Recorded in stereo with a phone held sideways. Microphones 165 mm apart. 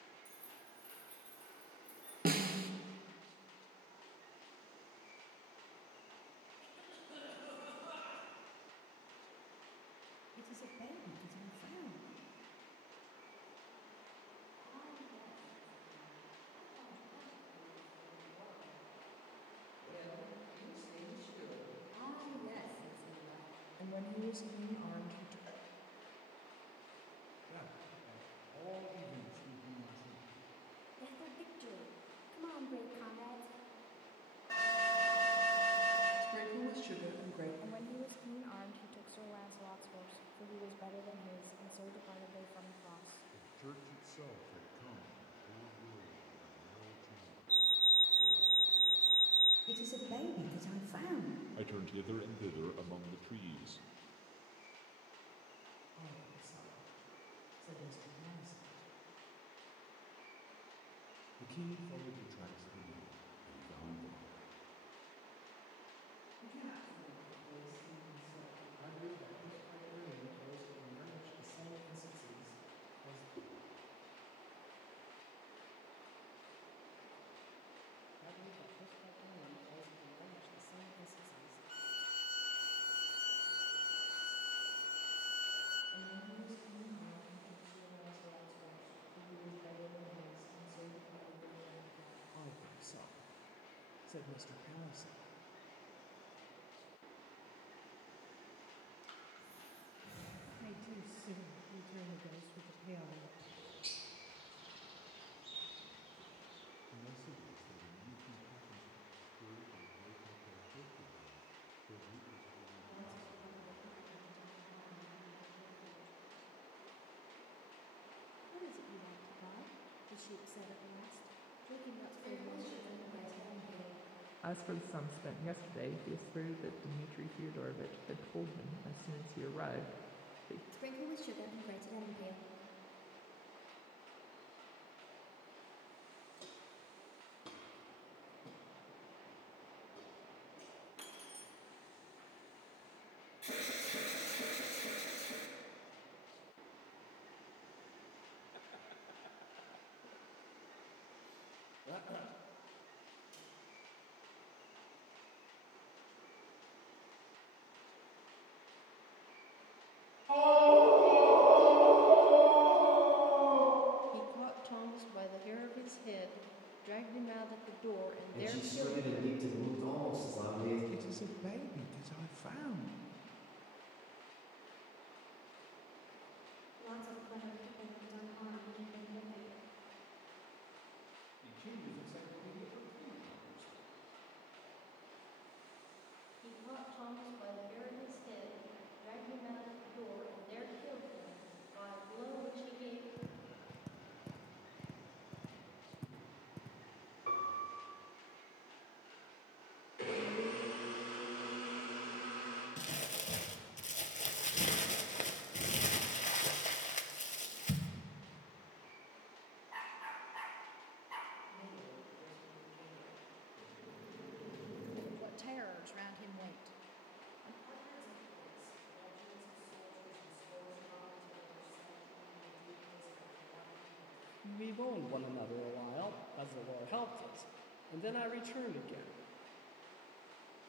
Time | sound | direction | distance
0.2 | keys jangling | 30° left (ahead or behind) | 3 m
2.2 | a snare drum | 70° right (ahead or behind) | 0.6 m
6.6 | a cough | 5° right (ahead or behind) | 5.5 m
10.4 | a man speaking | 50° left (ahead or behind) | 1.1 m
14.6 | a woman speaking | 45° right (ahead or behind) | 5.5 m
19.8 | a woman speaking | 80° left | 2.5 m
21.9 | a woman speaking | 75° right (ahead or behind) | 1.4 m
23.8 | a woman speaking | 70° left (ahead or behind) | 0.9 m
25.5 | a cowbell | 10° right (ahead or behind) | 2 m
27.5 | a man speaking | 45° right (ahead or behind) | 1.5 m
31.0 | a woman speaking | 10° left (ahead or behind) | 1.4 m
34.5 | an alarm | 20° left (ahead or behind) | 3.5 m
36.2 | a woman speaking | 80° right | 1.2 m
37.6 | a woman speaking | 10° left (ahead or behind) | 0.6 m
43.3 | a man speaking | 20° left (ahead or behind) | 0.7 m
47.5 | a fire alarm | 15° left (ahead or behind) | 1.1 m
49.7 | a man speaking | 20° right (ahead or behind) | 1.4 m
51.6 | a man speaking | 40° right (ahead or behind) | 0.6 m
56.0 | a woman speaking | 40° right (ahead or behind) | 3.5 m
61.4 | a man speaking | 25° left (ahead or behind) | 1.3 m
66.4 | a woman speaking | 80° left | 3 m
68.8 | a man speaking | 35° right (ahead or behind) | 3 m
73.3 | a whoosh | 10° left (ahead or behind) | 1.6 m
78.2 | a man speaking | 35° left (ahead or behind) | 1.0 m
81.7 | a violin | 60° left (ahead or behind) | 0.8 m
85.9 | a woman speaking | 70° left (ahead or behind) | 1.4 m
92.3 | a woman speaking | 70° left (ahead or behind) | 0.7 m
99.0 | breathing | 40° left (ahead or behind) | 1.2 m
100.5 | a woman speaking | 55° right (ahead or behind) | 0.6 m
103.4 | a bird | 35° right (ahead or behind) | 1.2 m
106.9 | a man speaking | 5° left (ahead or behind) | 0.9 m
112.8 | a woman speaking | 80° left | 3 m
118.5 | a woman speaking | 60° left (ahead or behind) | 1.0 m
122.1 | a woman speaking | 30° right (ahead or behind) | 4.5 m
124.4 | a woman speaking | 10° left (ahead or behind) | 0.5 m
130.7 | a woman speaking | 70° left (ahead or behind) | 0.8 m
136.4 | footsteps | 15° right (ahead or behind) | 2.5 m
141.0 | cutlery clinking | 40° right (ahead or behind) | 0.9 m
143.4 | an alarm | 45° left (ahead or behind) | 1.4 m
148.5 | laughter | 60° left (ahead or behind) | 0.7 m
153.3 | a snare drum | 30° right (ahead or behind) | 4.5 m
160.3 | a scream | 50° right (ahead or behind) | 1.3 m
164.1 | a woman speaking | 70° left (ahead or behind) | 0.7 m
168.3 | a man speaking | 35° left (ahead or behind) | 3.5 m
170.9 | a man speaking | 5° left (ahead or behind) | 0.9 m
176.8 | a woman speaking | 45° left (ahead or behind) | 1.8 m
181.4 | a man speaking | 65° left (ahead or behind) | 1.8 m
186.4 | a woman speaking | 5° left (ahead or behind) | 3.5 m
193.2 | tapping | centre (ahead or behind) | 0.6 m
197.3 | a piano | 60° left (ahead or behind) | 1.8 m
200.0 | a blender | 85° left | 3.5 m
202.8 | crumpling | 55° left (ahead or behind) | 0.6 m
209.7 | a dog barking | 10° right (ahead or behind) | 2.5 m
211.5 | a woman speaking | 65° left (ahead or behind) | 2.5 m
213.6 | boiling | 30° left (ahead or behind) | 1.4 m
215.2 | a woman speaking | 65° right (ahead or behind) | 0.5 m
217.6 | a woman speaking | 15° left (ahead or behind) | 5 m
224.4 | a man speaking | 60° left (ahead or behind) | 0.6 m